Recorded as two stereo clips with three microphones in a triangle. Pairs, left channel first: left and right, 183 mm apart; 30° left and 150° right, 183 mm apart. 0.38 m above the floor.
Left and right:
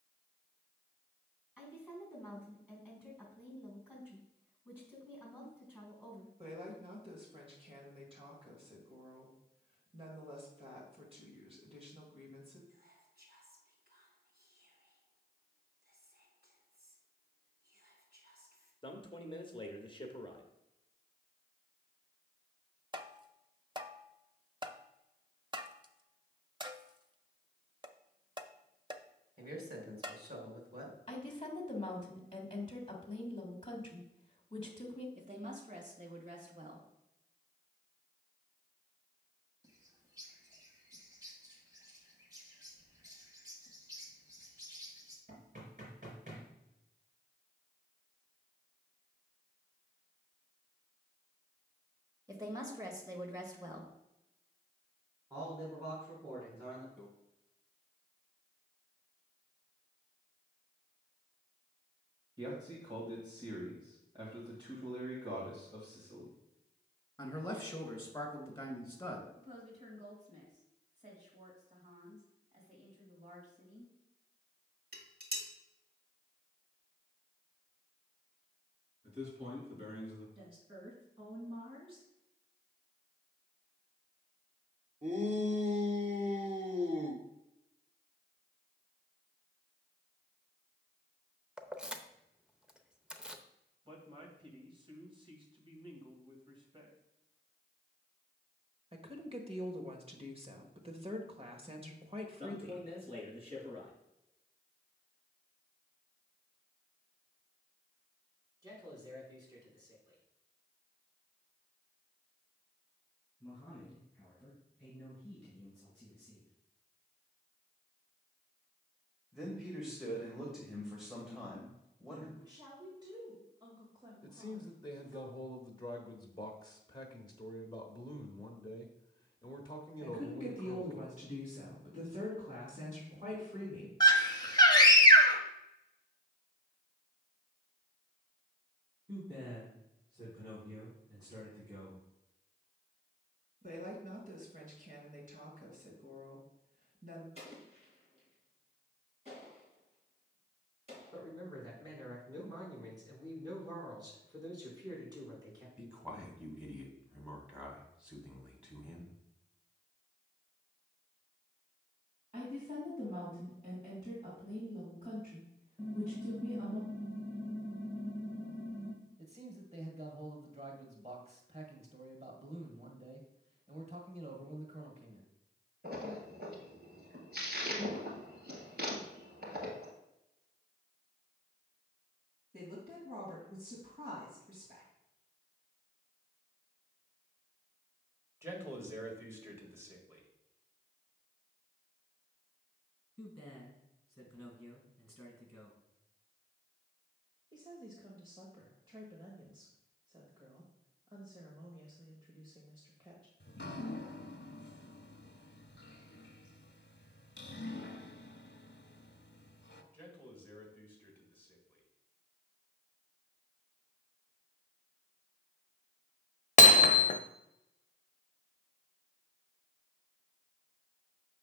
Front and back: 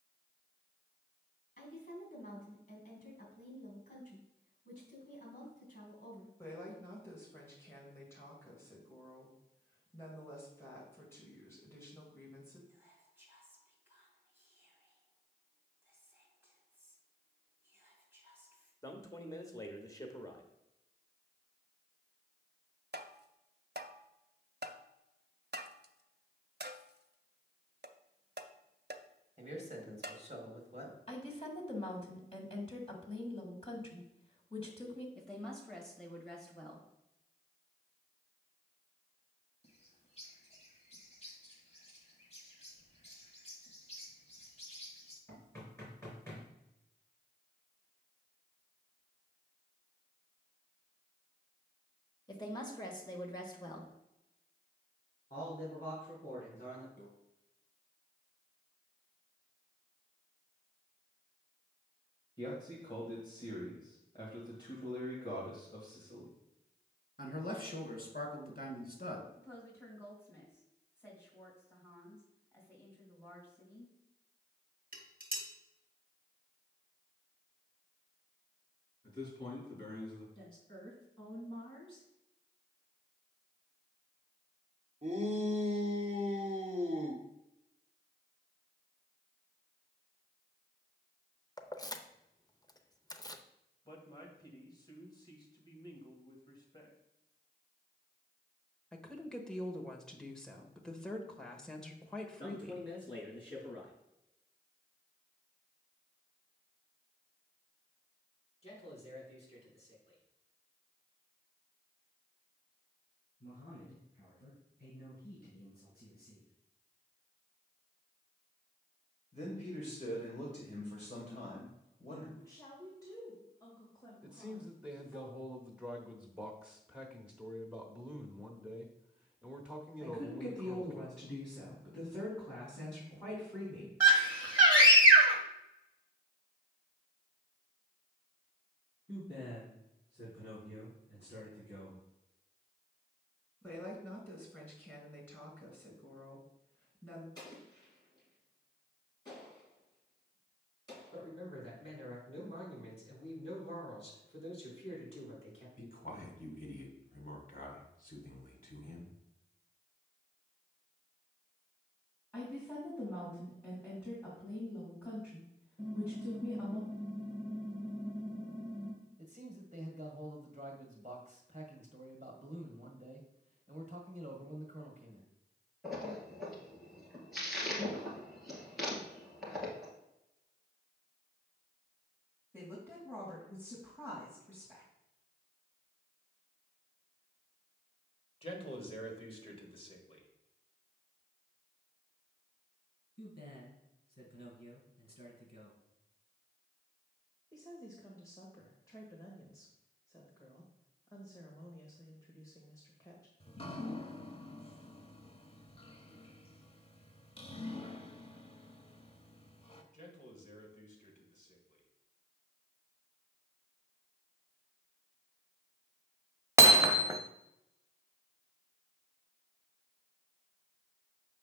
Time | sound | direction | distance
1.6 | a woman speaking | 5° right | 4 m
6.4 | a woman speaking | 45° right | 2 m
12.7 | whispering | 75° right | 2 m
18.8 | a man speaking | 80° left | 1.1 m
22.9 | tapping | 155° right | 0.6 m
29.4 | a man speaking | 105° right | 1.8 m
31.1 | a woman speaking | 60° left | 1.4 m
35.1 | a woman speaking | 55° right | 2 m
39.6 | a bird | 20° right | 1.5 m
45.3 | knocking | 45° right | 3.5 m
52.3 | a woman speaking | 30° right | 1.4 m
55.3 | a man speaking | 15° right | 3 m
57.0 | a microwave | straight ahead | 3 m
62.4 | a man speaking | 30° right | 1.8 m
67.2 | a man speaking | 20° left | 1.9 m
69.4 | a woman speaking | 45° right | 3 m
74.9 | dishes clattering | 115° right | 1.8 m
79.0 | a man speaking | 35° right | 3.5 m
80.3 | a woman speaking | 30° right | 3.5 m
85.0 | a shout | 120° right | 1.2 m
91.6 | keys jangling | 10° right | 0.6 m
93.8 | a man speaking | 35° right | 1.9 m
98.9 | a woman speaking | 55° right | 1.2 m
102.4 | a man speaking | 35° right | 4 m
108.6 | a man speaking | 25° right | 3.5 m
113.4 | a man speaking | straight ahead | 3 m
119.3 | a man speaking | 5° right | 2 m
122.4 | a woman speaking | 35° right | 1.9 m
124.2 | a man speaking | 130° left | 1.1 m
130.0 | a woman speaking | 35° right | 4 m
134.0 | a scream | 140° left | 1.1 m
139.1 | a man speaking | 25° right | 3 m
143.6 | a woman speaking | 50° right | 3.5 m
147.3 | an explosion | 35° right | 3.5 m
151.1 | a man speaking | 25° right | 4 m
155.8 | a man speaking | 5° right | 2 m
162.3 | a woman speaking | 45° right | 3 m
165.8 | typing on a keyboard | 20° right | 4 m
169.2 | a man speaking | 125° right | 1.7 m
175.8 | a splash | 60° right | 2 m
182.5 | a woman speaking | 50° right | 2.5 m
188.4 | a man speaking | 20° right | 1.7 m
193.2 | a man speaking | straight ahead | 3 m
197.5 | a woman speaking | 35° right | 1.4 m
203.4 | dripping | 85° left | 0.8 m
209.9 | a man speaking | 15° left | 1.9 m
216.6 | hammering | 135° left | 0.5 m